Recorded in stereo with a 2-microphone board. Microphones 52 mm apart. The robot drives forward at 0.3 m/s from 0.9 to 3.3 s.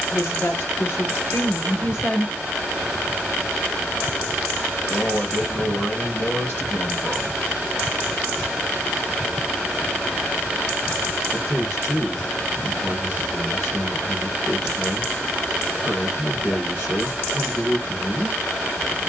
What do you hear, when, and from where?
0.1 s a woman speaking: 55° left (ahead or behind), 3 m; by 2.3 s 50° left (ahead or behind), 3.5 m
4.9 s a man speaking: 45° left (ahead or behind), 4.5 m
11.3 s a man speaking: 45° left (ahead or behind), 6.5 m